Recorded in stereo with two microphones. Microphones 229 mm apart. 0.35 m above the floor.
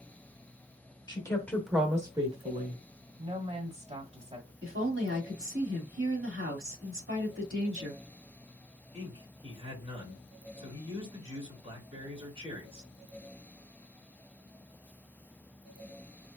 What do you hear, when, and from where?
1.1 s a woman speaking: 20° left (ahead or behind), 1.0 m; by 2.8 s 35° right (ahead or behind), 1.3 m
3.2 s a woman speaking: 30° right (ahead or behind), 1.4 m
4.6 s a woman speaking: 65° right (ahead or behind), 1.8 m
8.9 s a man speaking: 25° right (ahead or behind), 1.6 m